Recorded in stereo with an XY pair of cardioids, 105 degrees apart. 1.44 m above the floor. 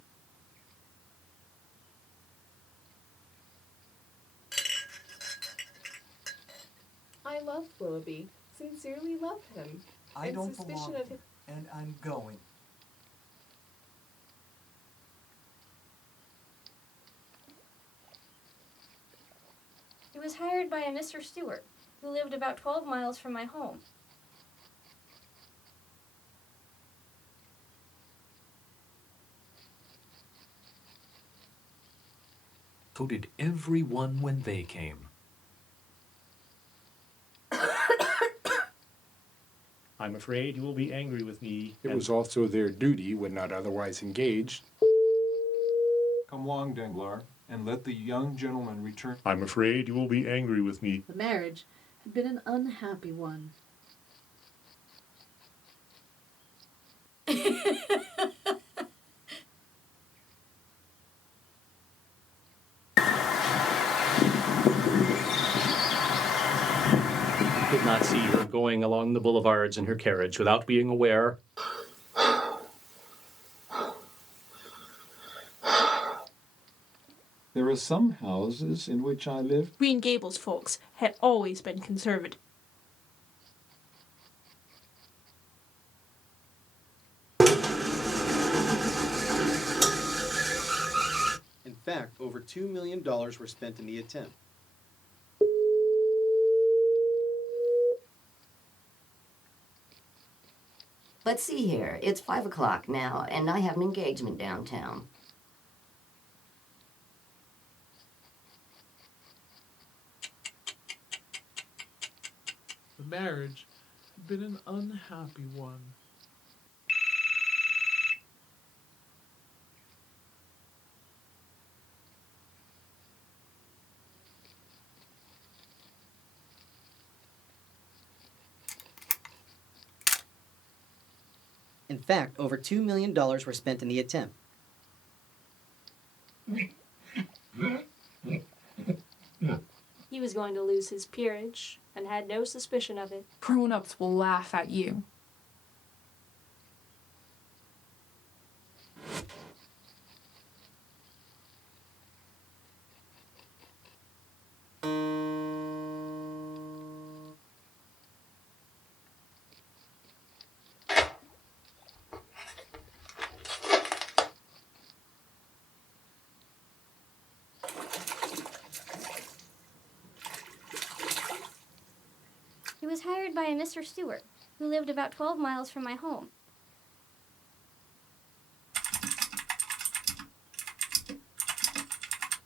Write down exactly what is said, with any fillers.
I love Willoughby, sincerely love him. I and don't belong here, and I'm going. He was hired by a Mister Stewart, who lived about twelve miles from my home. So did everyone when they came. I'm afraid you will be angry with me. It was also their duty, when not otherwise engaged. Come along, Danglars, and let the young gentleman return. I'm afraid you will be angry with me. The marriage had been an unhappy one. Did not see her going along the boulevards in her carriage without being aware. There are some houses in which I live. Green Gables folks had always been conservative. In fact, over two million dollars were spent in the attempt. Let's see here. It's five o'clock now, and I have an engagement downtown. The marriage had been an unhappy one. In fact, over two million dollars were spent in the attempt. He was going to lose his peerage and had no suspicion of it. Grown-ups will laugh at you. He was hired by a Mister Stewart, who lived about twelve miles from my home.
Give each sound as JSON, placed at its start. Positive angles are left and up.
{"t": 4.5, "sound": "a clink", "azimuth_deg": 15, "distance_m": 1.1}
{"t": 7.2, "sound": "a woman speaking", "azimuth_deg": 20, "distance_m": 1.0}
{"t": 10.2, "sound": "a man speaking", "azimuth_deg": 20, "distance_m": 1.2}
{"t": 20.1, "sound": "a woman speaking", "azimuth_deg": 25, "distance_m": 1.1}
{"t": 33.0, "sound": "a man speaking", "azimuth_deg": 15, "distance_m": 0.8}
{"t": 37.5, "sound": "a cough", "azimuth_deg": 5, "distance_m": 0.9}
{"t": 40.0, "sound": "a man speaking", "azimuth_deg": 50, "distance_m": 0.6}
{"t": 41.8, "sound": "a man speaking", "azimuth_deg": -5, "distance_m": 0.6}
{"t": 44.8, "sound": "an alarm", "azimuth_deg": 30, "distance_m": 0.8}
{"t": 46.3, "sound": "a man speaking", "azimuth_deg": 35, "distance_m": 1.1}
{"t": 49.2, "sound": "a man speaking", "azimuth_deg": 55, "distance_m": 0.5}
{"t": 51.1, "sound": "a woman speaking", "azimuth_deg": -60, "distance_m": 0.7}
{"t": 57.3, "sound": "a giggle", "azimuth_deg": -10, "distance_m": 0.8}
{"t": 63.0, "sound": "a bird", "azimuth_deg": 70, "distance_m": 0.7}
{"t": 67.5, "sound": "a man speaking", "azimuth_deg": -25, "distance_m": 0.7}
{"t": 71.6, "sound": "breathing", "azimuth_deg": -15, "distance_m": 0.7}
{"t": 77.5, "sound": "a man speaking", "azimuth_deg": -15, "distance_m": 0.9}
{"t": 79.8, "sound": "a woman speaking", "azimuth_deg": 55, "distance_m": 0.5}
{"t": 87.4, "sound": "a drill", "azimuth_deg": -15, "distance_m": 0.6}
{"t": 91.7, "sound": "a man speaking", "azimuth_deg": 20, "distance_m": 0.7}
{"t": 95.4, "sound": "an alarm", "azimuth_deg": 10, "distance_m": 0.8}
{"t": 101.2, "sound": "a woman speaking", "azimuth_deg": 10, "distance_m": 1.1}
{"t": 110.2, "sound": "ticking", "azimuth_deg": 60, "distance_m": 0.8}
{"t": 113.0, "sound": "a woman speaking", "azimuth_deg": 55, "distance_m": 0.8}
{"t": 116.9, "sound": "a phone ringing", "azimuth_deg": 35, "distance_m": 1.0}
{"t": 128.7, "sound": "a camera shutter", "azimuth_deg": 25, "distance_m": 0.7}
{"t": 131.9, "sound": "a man speaking", "azimuth_deg": -65, "distance_m": 0.5}
{"t": 136.5, "sound": "a squeak", "azimuth_deg": -50, "distance_m": 0.9}
{"t": 140.1, "sound": "a woman speaking", "azimuth_deg": 15, "distance_m": 0.9}
{"t": 143.4, "sound": "a woman speaking", "azimuth_deg": 65, "distance_m": 0.6}
{"t": 149.0, "sound": "a whoosh", "azimuth_deg": -25, "distance_m": 0.7}
{"t": 154.8, "sound": "a guitar", "azimuth_deg": -55, "distance_m": 0.9}
{"t": 160.9, "sound": "tearing paper", "azimuth_deg": 20, "distance_m": 0.8}
{"t": 167.6, "sound": "a splash", "azimuth_deg": -55, "distance_m": 0.8}
{"t": 172.8, "sound": "a woman speaking", "azimuth_deg": -15, "distance_m": 0.5}
{"t": 178.7, "sound": "typing on a keyboard", "azimuth_deg": -65, "distance_m": 1.1}